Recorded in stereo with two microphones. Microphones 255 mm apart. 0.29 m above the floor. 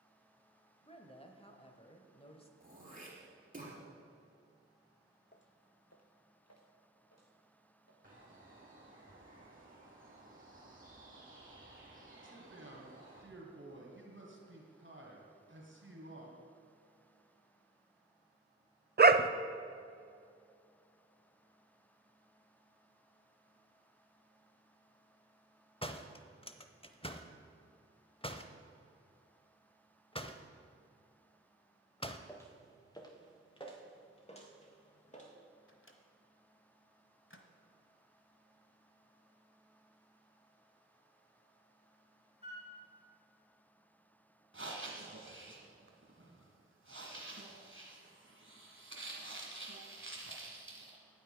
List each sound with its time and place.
0.8 s a woman speaking: 20° left (ahead or behind), 1.1 m
2.6 s throat clearing: 35° right (ahead or behind), 4 m
5.3 s footsteps: 40° left (ahead or behind), 1.0 m; by 7.9 s 80° left, 3.5 m
8.0 s a bird: 35° right (ahead or behind), 4.5 m
12.2 s a man speaking: 50° right (ahead or behind), 2.5 m
19.0 s a dog barking: 40° right (ahead or behind), 0.5 m
25.8 s a door slam: 20° left (ahead or behind), 0.7 m
32.3 s footsteps: 10° left (ahead or behind), 2.0 m; by 35.3 s 30° left (ahead or behind), 3 m
35.7 s a microwave: 50° left (ahead or behind), 1.1 m
42.4 s a flute: 25° right (ahead or behind), 3.5 m
44.5 s breathing: 50° right (ahead or behind), 1.8 m